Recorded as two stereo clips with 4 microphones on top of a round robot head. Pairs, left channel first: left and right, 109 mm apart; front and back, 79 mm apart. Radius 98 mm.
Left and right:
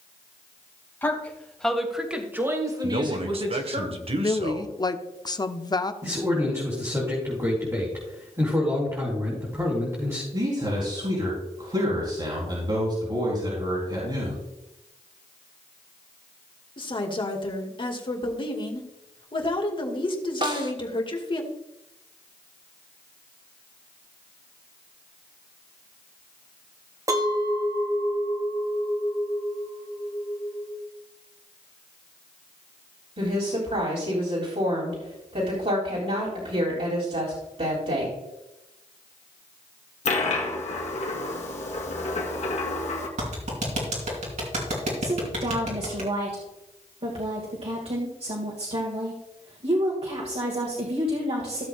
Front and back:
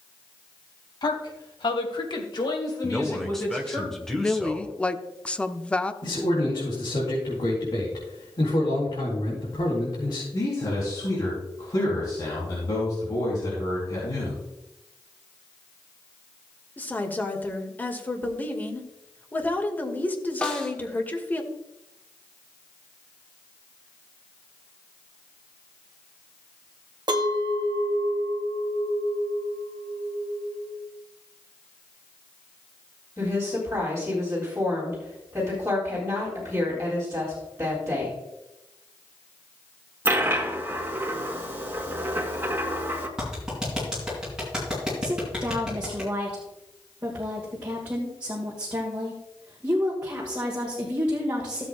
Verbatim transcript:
Hark! How the cricket joins the music. No one with expects him to do Millie, so. Like some vat. This ordinance was the subject of great debate, and for a long time rent the Parliament. And these had a sweeter, clearer sound than those the boys had heard at noon. Besides, Arthur, as for believing, without in the least desiring to hurt your feelings. To his surprise, he was informed that the clerk had not appeared at his desk that day. Sit down, Mister White, replied the captain somewhat sternly. You will capsize us if you do not sit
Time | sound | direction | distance
1.0 | a woman speaking | 20° left | 3 m
2.8 | a man speaking | 85° right | 1.8 m
4.2 | a woman speaking | 70° left | 0.9 m
6.0 | a man speaking | 25° right | 4 m
10.3 | a man speaking | 40° right | 4.5 m
16.8 | a woman speaking | 65° left | 2.5 m
20.4 | a snare drum | 70° right | 1.9 m
27.1 | a clink | 150° right | 1.5 m
33.2 | a woman speaking | 110° right | 3.5 m
40.0 | a dropped coin | 120° left | 2.5 m
43.2 | a clap | 95° right | 3.5 m
45.0 | a woman speaking | 110° right | 2.5 m